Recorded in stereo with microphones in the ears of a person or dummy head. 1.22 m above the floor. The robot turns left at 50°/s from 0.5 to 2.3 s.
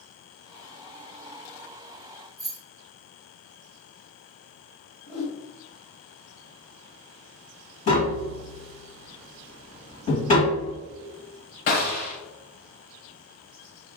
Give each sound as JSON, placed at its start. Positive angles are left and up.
{"t": 2.4, "sound": "keys jangling", "side_deg": 5, "distance_m": 1.7}
{"t": 5.1, "sound": "a whoosh", "side_deg": 85, "distance_m": 1.8}
{"t": 7.9, "sound": "tapping", "side_deg": 35, "distance_m": 1.3}
{"t": 11.7, "sound": "a gunshot", "side_deg": 50, "distance_m": 0.8}